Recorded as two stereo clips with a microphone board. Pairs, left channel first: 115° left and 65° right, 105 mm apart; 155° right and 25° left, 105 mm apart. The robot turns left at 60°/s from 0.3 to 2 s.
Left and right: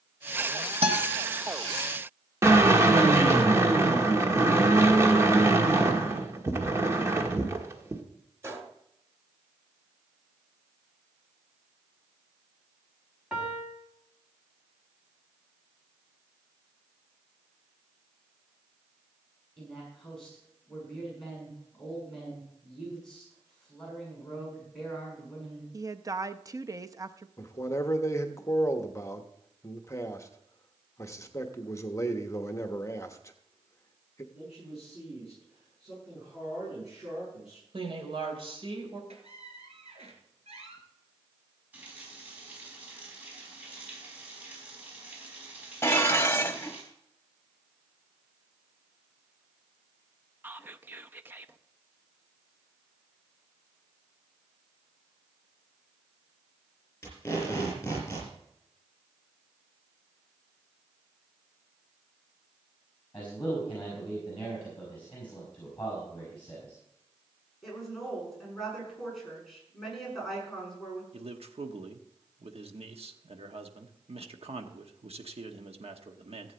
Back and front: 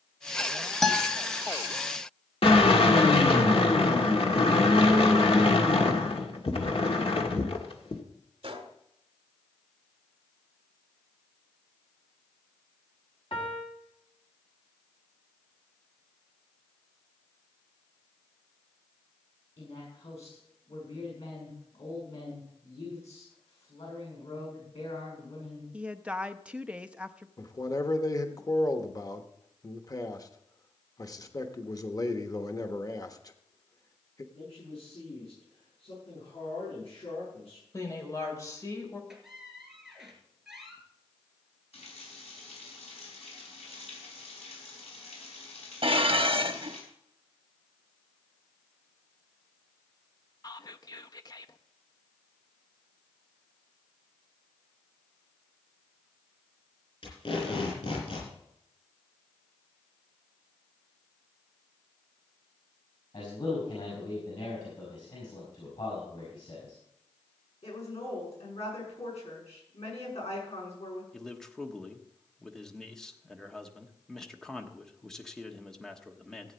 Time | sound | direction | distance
0.8 | a guitar | 70° right | 1.3 m
2.4 | a drill | 130° right | 1.5 m
8.4 | a gunshot | 5° right | 1.5 m
13.3 | a piano | 150° right | 2 m
19.6 | a man speaking | 165° right | 6.5 m
25.7 | a woman speaking | 50° right | 0.6 m
27.4 | a man speaking | 165° left | 1.0 m
34.3 | a man speaking | 150° right | 8 m
37.7 | a woman speaking | 100° right | 3.5 m
39.1 | a squeak | 65° right | 2.5 m
41.7 | a running tap | 145° right | 4.5 m
45.8 | dishes clattering | 45° left | 0.8 m
50.4 | whispering | 130° right | 0.6 m
57.0 | tape being pulled | straight behind | 7.5 m
63.1 | a man speaking | 175° right | 5.5 m
67.6 | a woman speaking | 160° right | 8 m
71.1 | a man speaking | 75° right | 1.2 m